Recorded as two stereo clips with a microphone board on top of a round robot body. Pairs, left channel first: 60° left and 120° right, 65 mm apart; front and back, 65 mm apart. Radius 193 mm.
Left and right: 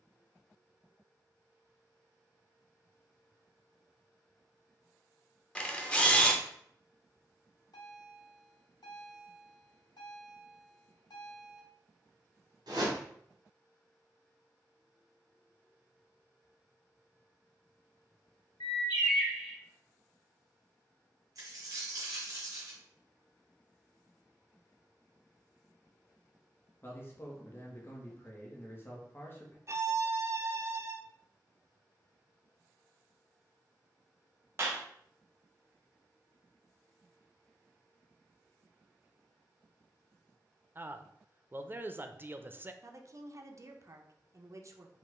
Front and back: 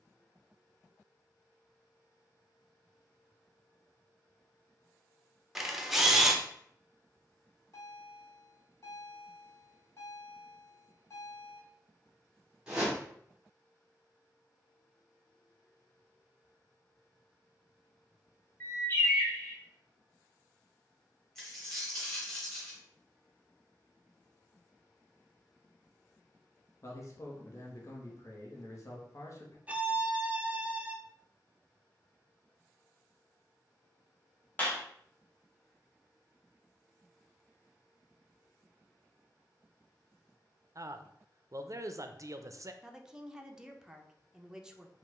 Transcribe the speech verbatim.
While he spoke, Madame de Gondi prayed, and the result far surpassed. Ah, well, there's a deal to say. Now the king had a deer park in which were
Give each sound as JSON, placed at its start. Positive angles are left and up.
{"t": 5.5, "sound": "a camera shutter", "azimuth_deg": 105, "distance_m": 1.0}
{"t": 7.2, "sound": "a bell", "azimuth_deg": 45, "distance_m": 1.7}
{"t": 12.7, "sound": "a whoosh", "azimuth_deg": -100, "distance_m": 2.0}
{"t": 18.6, "sound": "a bird", "azimuth_deg": 60, "distance_m": 1.3}
{"t": 21.4, "sound": "a dropped coin", "azimuth_deg": -80, "distance_m": 2.0}
{"t": 26.8, "sound": "a man speaking", "azimuth_deg": 20, "distance_m": 1.3}
{"t": 29.7, "sound": "a violin", "azimuth_deg": -120, "distance_m": 0.7}
{"t": 34.6, "sound": "a clap", "azimuth_deg": -65, "distance_m": 1.4}
{"t": 40.8, "sound": "a man speaking", "azimuth_deg": -170, "distance_m": 0.6}
{"t": 42.8, "sound": "a woman speaking", "azimuth_deg": -100, "distance_m": 0.9}